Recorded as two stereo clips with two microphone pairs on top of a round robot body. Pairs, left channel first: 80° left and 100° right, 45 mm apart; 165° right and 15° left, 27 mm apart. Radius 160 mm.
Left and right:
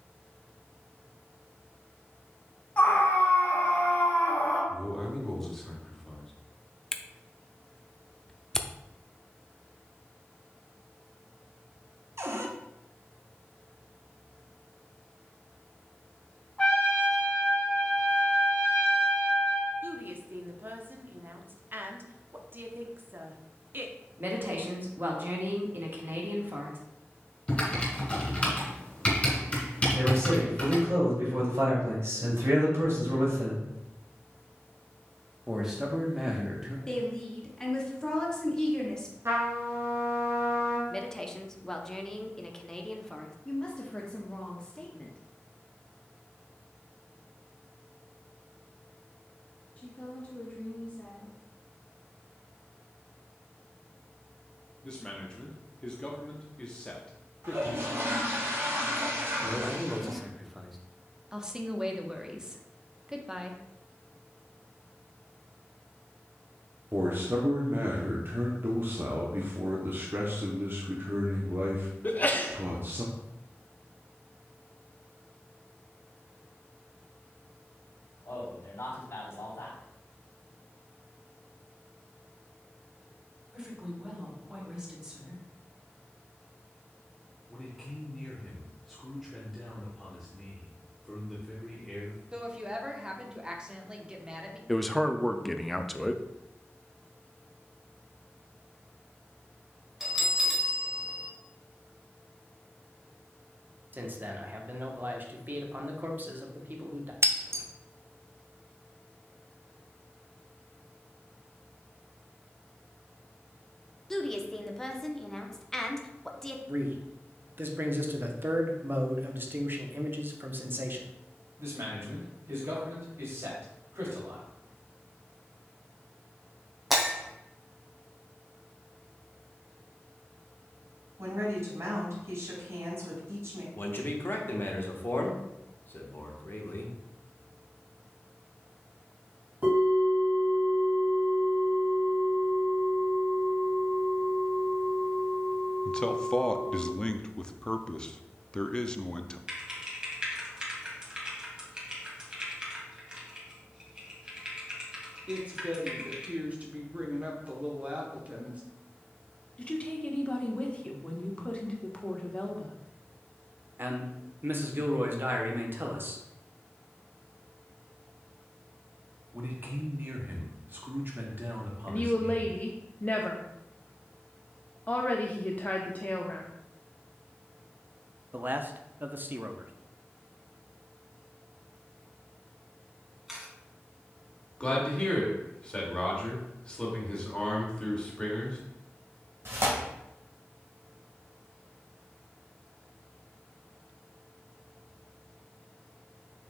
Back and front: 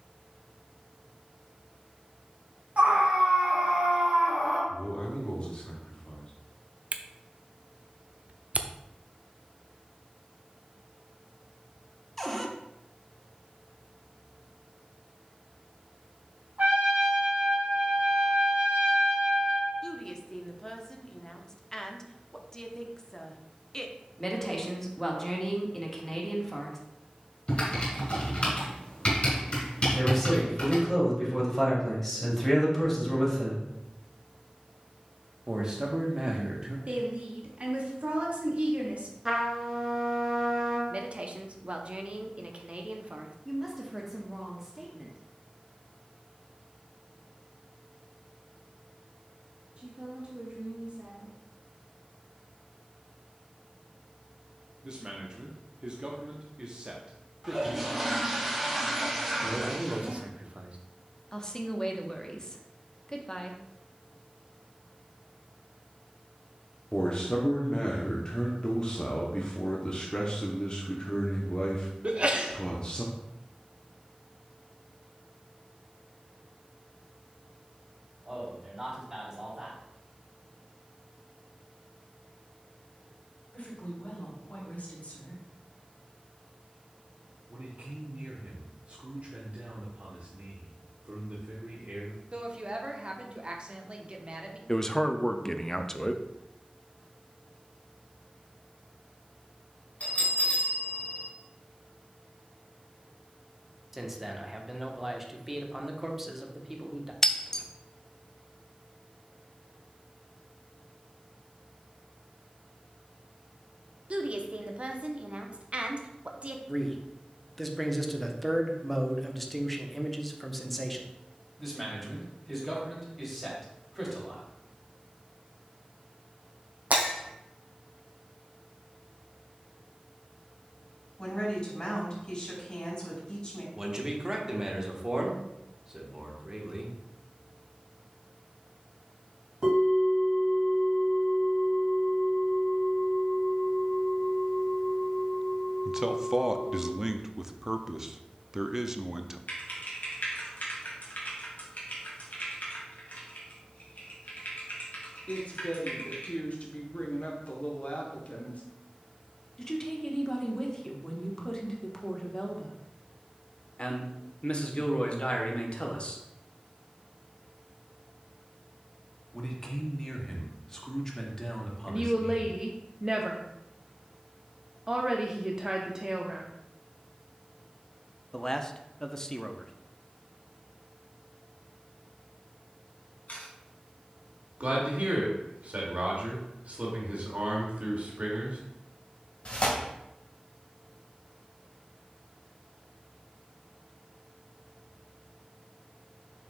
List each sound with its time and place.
2.8 s a scream: 30° left, 1.6 m; by 4.6 s 70° left, 3.5 m
4.7 s a man speaking: 160° left, 2 m
6.9 s a camera shutter: 10° left, 0.7 m
12.2 s a cupboard door: 85° right, 1.1 m
16.6 s a trumpet: 10° left, 3.5 m
19.8 s a woman speaking: 110° right, 1.2 m
24.2 s a woman speaking: 95° right, 1.7 m
27.5 s typing on a keyboard: 150° left, 2.5 m
29.9 s a man speaking: 85° right, 3 m
35.5 s a man speaking: 20° right, 1.3 m
36.9 s a woman speaking: 15° left, 2 m
39.2 s a trumpet: 65° right, 1.4 m
40.9 s a woman speaking: 15° left, 1.1 m
43.5 s a woman speaking: 80° left, 1.3 m
49.8 s a woman speaking: 40° left, 1.7 m
54.8 s a man speaking: 35° left, 1.2 m
57.4 s a toilet flushing: 70° right, 1.5 m
59.4 s a man speaking: 5° right, 1.2 m
61.3 s a woman speaking: 160° right, 1.2 m
66.9 s a man speaking: 120° right, 1.2 m
72.0 s a sneeze: 45° left, 1.3 m
78.2 s a man speaking: 80° left, 3.5 m
83.5 s a woman speaking: 165° right, 3 m
87.5 s a man speaking: 5° right, 1.4 m
92.3 s a woman speaking: 25° right, 1.3 m
94.7 s a man speaking: 160° left, 0.8 m
100.0 s a bell: straight behind, 2 m
103.9 s a man speaking: 65° right, 1.4 m
107.2 s breaking glass: 100° right, 0.8 m
114.1 s a woman speaking: 10° left, 1.2 m
116.7 s a man speaking: 85° right, 1.3 m
121.6 s a man speaking: 75° right, 3 m
126.9 s breaking glass: 10° right, 2.5 m
131.2 s a woman speaking: 110° right, 4 m
133.8 s a man speaking: 80° left, 1.6 m
139.6 s a bell: 45° right, 3.5 m
145.8 s a man speaking: 65° left, 0.7 m
149.5 s typing on a keyboard: 165° right, 2.5 m
155.3 s a woman speaking: 155° right, 1.3 m
159.6 s a woman speaking: 135° left, 1.5 m
163.8 s a man speaking: 130° right, 1.4 m
169.3 s a man speaking: 105° right, 1.9 m
171.9 s a woman speaking: 70° left, 1.0 m
178.3 s a man speaking: 110° right, 0.9 m
183.3 s a camera shutter: straight behind, 2 m
184.6 s a man speaking: 20° left, 2.5 m
189.4 s tearing paper: 125° right, 2 m